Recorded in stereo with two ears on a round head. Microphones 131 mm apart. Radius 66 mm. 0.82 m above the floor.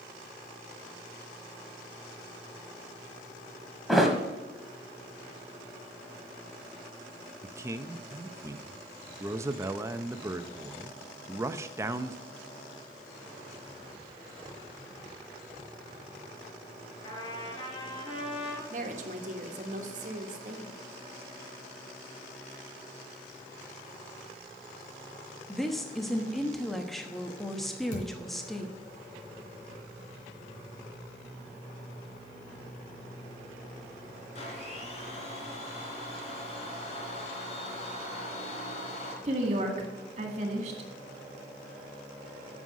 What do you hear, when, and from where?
3.9 s a thud: centre (ahead or behind), 1.3 m
7.4 s a man speaking: 20° right (ahead or behind), 0.5 m
17.0 s a trumpet: 35° left (ahead or behind), 2.5 m
18.7 s a woman speaking: 55° right (ahead or behind), 1.3 m
25.5 s a woman speaking: centre (ahead or behind), 1.0 m
27.9 s a thud: 65° left (ahead or behind), 3 m
34.4 s a blender: 45° left (ahead or behind), 3 m
39.2 s a woman speaking: 45° right (ahead or behind), 2 m